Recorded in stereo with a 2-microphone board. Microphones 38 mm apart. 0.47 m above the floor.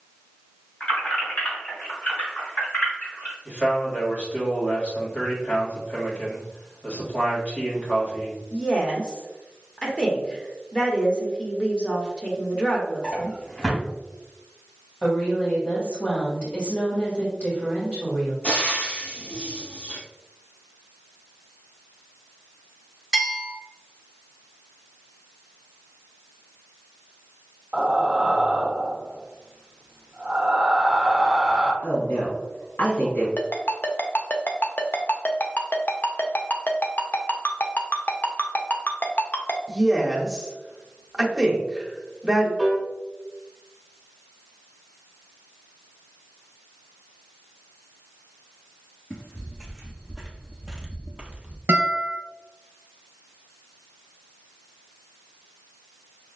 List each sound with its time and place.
0.8 s keys jangling: 35° left (ahead or behind), 2.0 m; by 3.4 s 45° left (ahead or behind), 3.5 m
3.5 s a man speaking: 35° left (ahead or behind), 1.7 m
8.5 s a woman speaking: 20° left (ahead or behind), 1.1 m
13.0 s a drawer: 20° left (ahead or behind), 1.3 m
15.0 s a woman speaking: 35° left (ahead or behind), 1.1 m
18.4 s frying: 40° left (ahead or behind), 1.8 m
23.1 s a bell: 10° right (ahead or behind), 1.2 m
27.7 s breathing: 25° right (ahead or behind), 0.8 m
31.8 s a man speaking: 65° left (ahead or behind), 1.6 m
33.4 s a ringtone: 50° left (ahead or behind), 0.6 m
39.7 s a woman speaking: 15° right (ahead or behind), 1.0 m
42.6 s a piano: 10° right (ahead or behind), 1.0 m
49.1 s footsteps: 15° left (ahead or behind), 1.7 m; by 51.6 s 35° right (ahead or behind), 0.7 m
51.7 s a guitar: 65° right (ahead or behind), 0.7 m